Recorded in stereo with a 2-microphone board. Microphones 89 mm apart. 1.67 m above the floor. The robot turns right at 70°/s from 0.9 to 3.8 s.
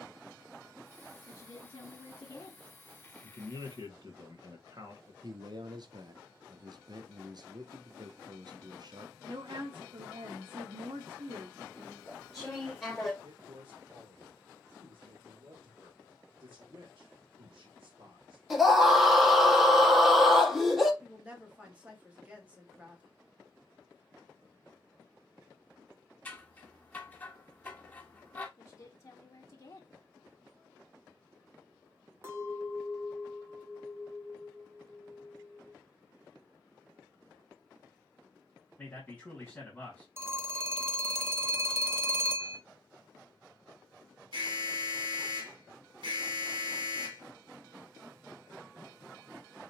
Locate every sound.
1.3 s a woman speaking: 35° left, 3 m; by 2.6 s 130° left, 3 m
3.2 s a man speaking: 100° right, 1.4 m; by 5.1 s 60° right, 1.4 m
5.2 s a man speaking: 55° right (ahead or behind), 0.7 m
9.3 s a woman speaking: 70° right (ahead or behind), 0.8 m
11.7 s chewing: centre (ahead or behind), 1.9 m
13.2 s a man speaking: 85° right, 1.7 m
18.5 s a scream: centre (ahead or behind), 1.4 m
21.0 s a woman speaking: 15° right (ahead or behind), 1.5 m
26.2 s scissors: 20° left (ahead or behind), 1.1 m
28.6 s a woman speaking: 40° left (ahead or behind), 0.8 m
32.2 s a clink: 30° right (ahead or behind), 1.5 m
38.8 s a man speaking: 20° left (ahead or behind), 2.0 m
40.2 s a phone ringing: 30° right (ahead or behind), 0.6 m
44.3 s an alarm: 70° right (ahead or behind), 1.8 m